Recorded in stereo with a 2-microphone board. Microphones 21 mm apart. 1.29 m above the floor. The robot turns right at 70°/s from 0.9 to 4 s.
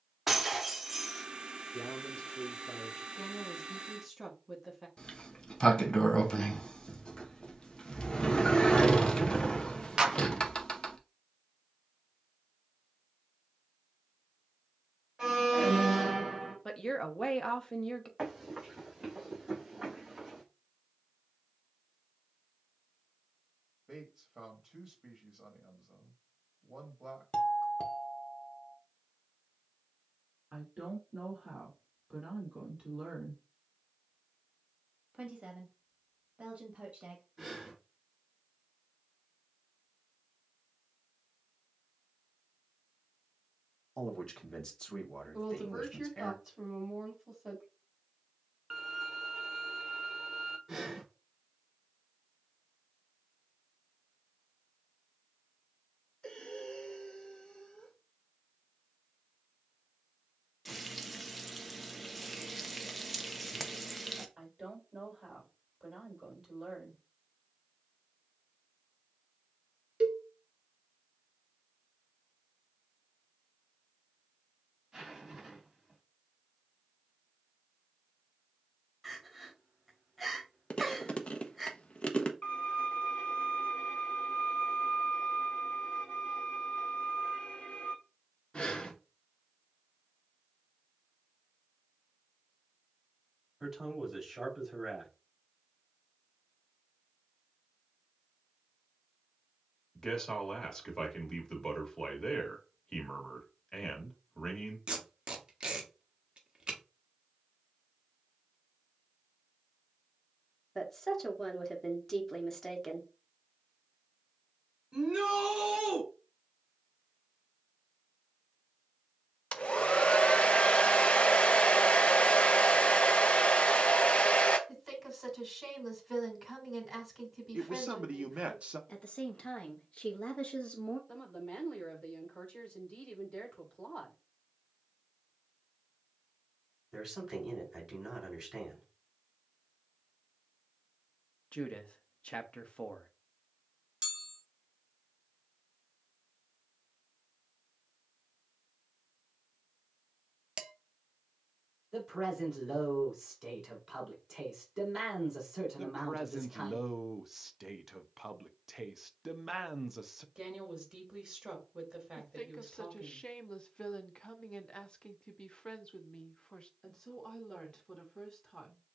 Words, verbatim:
Pocket door opening. But you're a way off in your... Bates found two species on the Amazon, one black. I don't know how, but I'm going to learn. twenty-seven. Belgian poached egg. All of which convinced Sweetwater that the Englishman's your thoughts from a mournful subject. I don't know how, but I'm going to learn. Her tongue was as sharp as her axe. Guess I'll ask if I can leave the butterfly there, he murmured, and, ringing... But such a one would have been deeply mistaken. No! To think of such a shameless villain coming and asking to be it friends was somebody with you met. So At the same time, she lavishes more. Some of the manlier of the young courtiers indeed even dare to applaud. There is something in it I do not understand. Judith, Chapter four. The present low state of public taste demands a certain the amount of this kind. The present low state of public taste demands a certain... Daniel was deeply struck with the fact to that he was talking. Think of such a shameless villain coming and asking to be friends with me first. And so I learned for the first time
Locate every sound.
0.3 s breaking glass: 10° right (ahead or behind), 1.2 m; by 1.2 s 10° left (ahead or behind), 1.2 m
1.7 s a man speaking: 45° left, 1.1 m; by 3.0 s 135° left, 1.1 m
3.1 s a woman speaking: 130° left, 1.1 m; by 4.9 s 170° right, 1.1 m
5.0 s a sliding door: 40° left (ahead or behind), 0.7 m
10.0 s a clap: 40° right (ahead or behind), 1.1 m
15.2 s an alarm: 30° right (ahead or behind), 4 m
16.6 s a woman speaking: 30° left (ahead or behind), 1.0 m
18.2 s running footsteps: 25° right (ahead or behind), 2.5 m; by 20.4 s 35° right (ahead or behind), 4.5 m
23.9 s a man speaking: 15° right (ahead or behind), 1.5 m
27.3 s a doorbell: 45° left (ahead or behind), 0.9 m
30.5 s a woman speaking: 50° right (ahead or behind), 2.5 m
35.1 s a woman speaking: 75° right (ahead or behind), 1.3 m
37.4 s breathing: 10° right (ahead or behind), 4 m
44.0 s a man speaking: 30° left (ahead or behind), 1.4 m
45.3 s a woman speaking: 20° right (ahead or behind), 3.5 m
48.7 s a violin: 20° right (ahead or behind), 0.9 m
50.7 s breathing: 20° right (ahead or behind), 3.5 m
56.2 s breathing: 40° left (ahead or behind), 1.2 m
60.6 s frying: centre (ahead or behind), 0.7 m
64.4 s a woman speaking: 30° right (ahead or behind), 4 m
70.0 s a cowbell: 50° right (ahead or behind), 1.0 m
74.9 s a zipper: 25° right (ahead or behind), 2.5 m
79.0 s crying: 5° right (ahead or behind), 3 m
80.7 s chewing: 60° left (ahead or behind), 0.8 m
82.4 s a violin: 55° left (ahead or behind), 1.7 m
88.5 s breathing: 50° left (ahead or behind), 1.1 m
93.6 s a man speaking: 20° right (ahead or behind), 3 m
100.0 s a man speaking: 30° left (ahead or behind), 1.9 m
104.9 s tape being pulled: 45° right (ahead or behind), 1.2 m
110.8 s a woman speaking: 20° left (ahead or behind), 1.3 m
114.9 s a shout: 45° right (ahead or behind), 3 m
119.5 s a hair dryer: 70° left (ahead or behind), 0.6 m
124.7 s a woman speaking: centre (ahead or behind), 2.5 m
127.5 s a man speaking: 65° right (ahead or behind), 0.9 m
128.9 s a woman speaking: 55° left (ahead or behind), 1.1 m
131.1 s a woman speaking: 60° left (ahead or behind), 1.6 m
136.9 s a man speaking: 25° right (ahead or behind), 4 m
141.5 s a man speaking: 65° left (ahead or behind), 0.8 m
144.0 s a chime: 35° right (ahead or behind), 2 m
150.6 s dishes clattering: 45° right (ahead or behind), 0.6 m
151.9 s a man speaking: 25° right (ahead or behind), 3.5 m
155.8 s a man speaking: 10° right (ahead or behind), 0.5 m
160.3 s a woman speaking: 35° right (ahead or behind), 2.5 m
162.2 s a woman speaking: 45° left (ahead or behind), 0.6 m
166.8 s a woman speaking: 30° left (ahead or behind), 1.6 m